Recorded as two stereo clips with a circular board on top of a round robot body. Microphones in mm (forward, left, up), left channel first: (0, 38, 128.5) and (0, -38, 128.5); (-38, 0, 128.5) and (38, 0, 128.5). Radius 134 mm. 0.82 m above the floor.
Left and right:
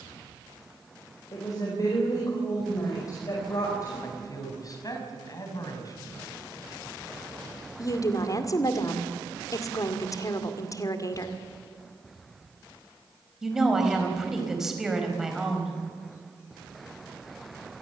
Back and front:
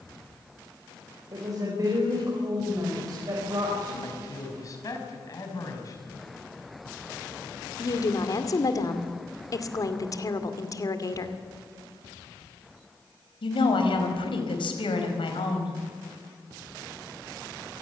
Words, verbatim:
It was a bitterly cold night that brought to my feel respect and admiration. You do not answer, madame, exclaimed the terrible interrogator. You know I have a pretty good spirit of my own.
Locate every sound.
1.3 s a woman speaking: 45° left, 5.5 m
4.0 s a man speaking: 135° left, 5.5 m
7.8 s a woman speaking: 135° left, 2.5 m
13.4 s a woman speaking: 175° right, 5 m